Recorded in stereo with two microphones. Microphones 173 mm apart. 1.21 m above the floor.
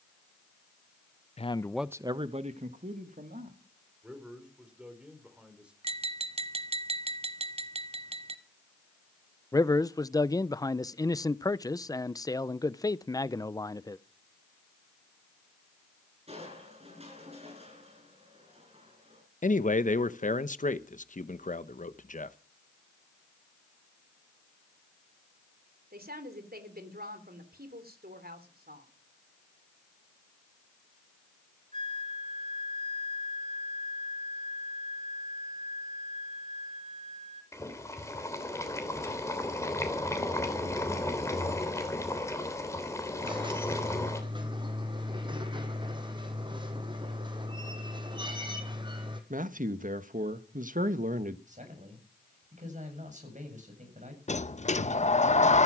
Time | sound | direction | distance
1.4 | a man speaking | 40° left (ahead or behind) | 0.6 m
4.0 | a man speaking | 5° right (ahead or behind) | 4 m
5.8 | tapping | 40° right (ahead or behind) | 1.5 m
9.5 | a man speaking | 20° left (ahead or behind) | 0.5 m
16.3 | crushing | 40° right (ahead or behind) | 8 m
19.4 | a man speaking | 50° left (ahead or behind) | 0.9 m
25.9 | a woman speaking | 70° right (ahead or behind) | 3 m
31.7 | a flute | 50° right (ahead or behind) | 1.8 m
37.5 | boiling | 20° left (ahead or behind) | 3 m
43.2 | a squeak | 30° right (ahead or behind) | 2 m
49.3 | a man speaking | 55° right (ahead or behind) | 1.2 m
51.5 | a man speaking | 50° right (ahead or behind) | 7.5 m
54.3 | a sliding door | 45° left (ahead or behind) | 0.8 m